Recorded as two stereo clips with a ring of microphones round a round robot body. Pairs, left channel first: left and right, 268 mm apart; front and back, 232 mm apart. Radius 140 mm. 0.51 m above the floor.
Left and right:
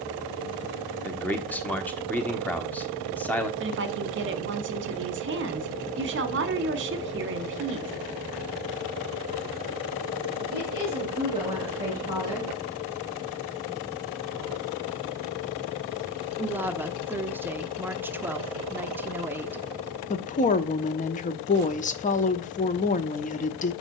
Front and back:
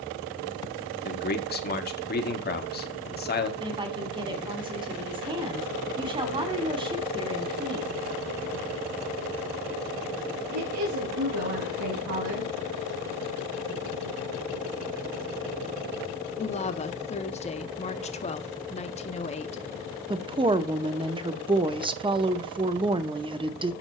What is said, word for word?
The Greeks marched breathing crowds, and silent. But if I can get it once into these hands, you shall water your ship here in peace. It isn't Hugo I'm afraid, Father. Ulava, Thursday, March twelfth, nineteen oh eight. The poor woman and her boys followed forlornly at a di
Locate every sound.
1.0 s a man speaking: 10° left, 1.1 m
3.6 s a woman speaking: 115° right, 1.1 m
10.5 s a woman speaking: 165° right, 3.5 m
16.4 s a woman speaking: 15° right, 0.7 m
20.1 s a woman speaking: 125° left, 0.7 m